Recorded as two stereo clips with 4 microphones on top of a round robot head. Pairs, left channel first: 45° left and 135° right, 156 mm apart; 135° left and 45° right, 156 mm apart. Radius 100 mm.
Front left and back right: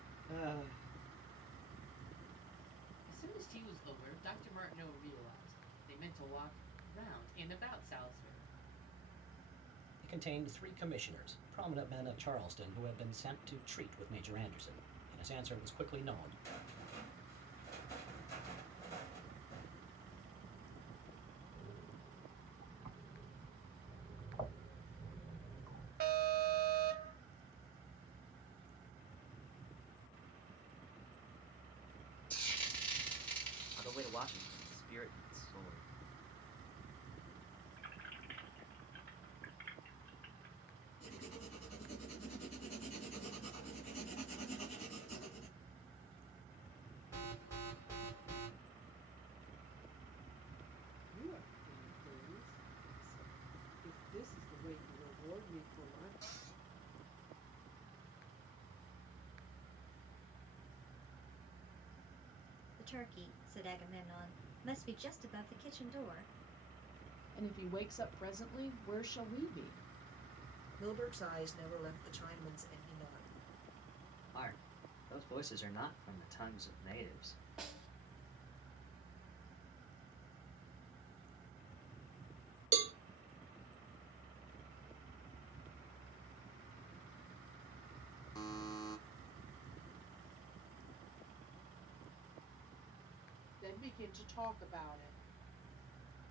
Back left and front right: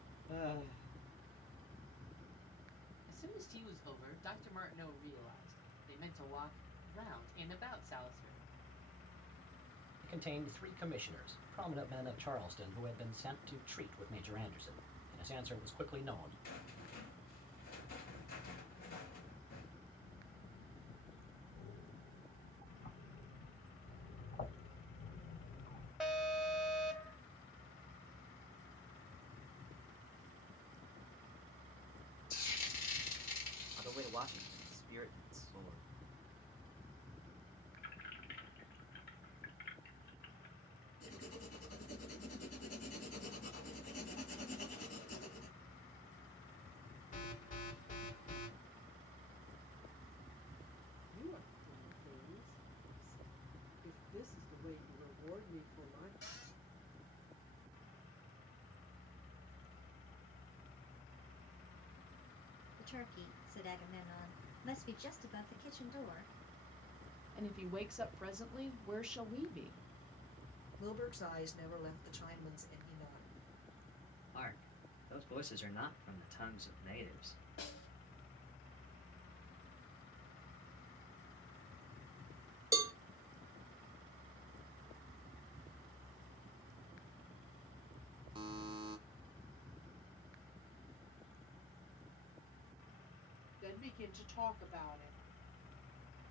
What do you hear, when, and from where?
0.3 s laughter: 140° left, 1.8 m
3.1 s a man speaking: 65° left, 1.3 m
10.0 s a man speaking: 120° right, 1.0 m
16.4 s a rattle: 115° left, 2.5 m
20.0 s breathing: 130° left, 2.5 m
26.0 s an alarm: 135° right, 0.8 m
32.3 s frying: 125° left, 1.7 m
33.8 s a man speaking: 20° right, 0.9 m
37.8 s keys jangling: 125° left, 2.5 m
41.0 s writing: 95° left, 2 m
47.1 s an alarm: 120° left, 2.5 m
51.1 s a woman speaking: 90° left, 1.3 m
56.2 s a cupboard door: 115° left, 2.5 m
62.8 s a woman speaking: 140° left, 2 m
67.3 s a woman speaking: 35° left, 0.7 m
70.8 s a woman speaking: 135° left, 2.5 m
74.3 s a man speaking: 110° left, 1.2 m
77.6 s a snare drum: 140° left, 0.7 m
82.7 s a cowbell: 110° right, 0.7 m
88.3 s a buzzer: 5° right, 0.6 m
93.6 s a woman speaking: 105° left, 1.7 m